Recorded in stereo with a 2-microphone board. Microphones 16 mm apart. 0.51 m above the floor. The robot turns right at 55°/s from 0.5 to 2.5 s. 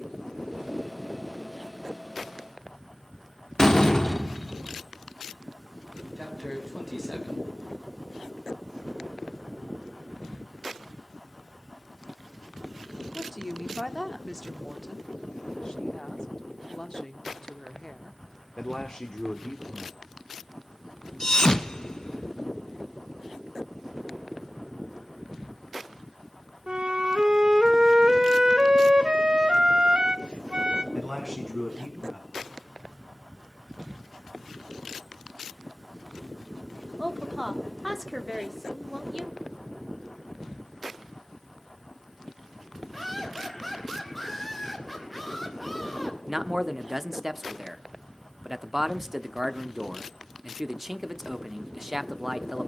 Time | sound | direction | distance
3.6 | a door slam | 30° left (ahead or behind) | 0.8 m
6.2 | a man speaking | 25° right (ahead or behind) | 3.5 m
13.1 | a woman speaking | 35° left (ahead or behind) | 0.9 m
18.6 | a man speaking | 30° left (ahead or behind) | 1.5 m
21.2 | a thud | 40° left (ahead or behind) | 0.8 m
26.7 | a flute | 75° right (ahead or behind) | 0.7 m
30.9 | a man speaking | 5° right (ahead or behind) | 6 m
37.0 | a woman speaking | 10° right (ahead or behind) | 1.1 m
42.9 | laughter | centre (ahead or behind) | 4 m
46.3 | a man speaking | 25° right (ahead or behind) | 0.7 m